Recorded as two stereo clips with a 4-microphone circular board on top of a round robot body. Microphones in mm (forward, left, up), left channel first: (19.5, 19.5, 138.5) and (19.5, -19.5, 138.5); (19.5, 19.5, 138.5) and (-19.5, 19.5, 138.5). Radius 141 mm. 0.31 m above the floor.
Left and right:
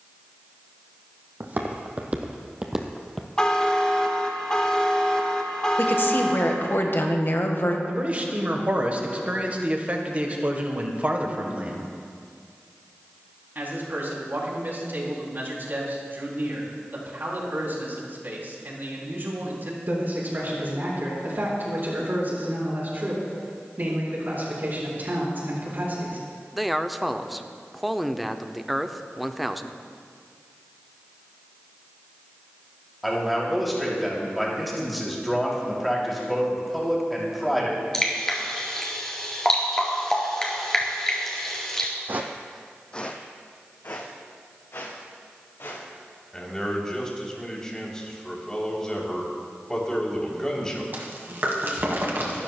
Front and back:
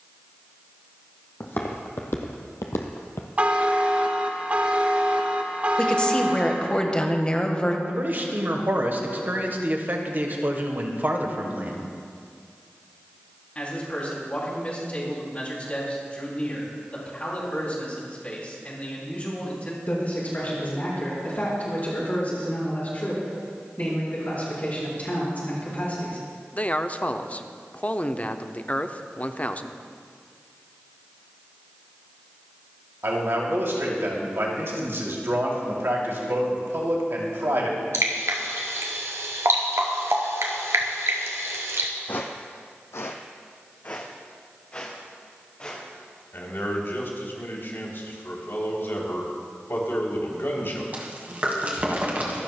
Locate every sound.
1.4 s footsteps: 45° right, 1.3 m; by 3.3 s straight ahead, 0.9 m
3.4 s a buzzer: 150° left, 1.6 m
5.8 s a woman speaking: 65° left, 2 m
7.9 s a man speaking: 140° right, 1.7 m
13.6 s a man speaking: 55° right, 3.5 m
19.9 s a man speaking: 50° right, 5 m
26.5 s a man speaking: 5° right, 1.0 m
33.0 s a man speaking: straight behind, 3 m
37.9 s dripping: 165° left, 1.3 m
42.1 s footsteps: 50° right, 0.9 m; by 45.8 s 65° left, 4 m
46.3 s a man speaking: 15° left, 3.5 m
50.9 s chewing: 125° right, 2 m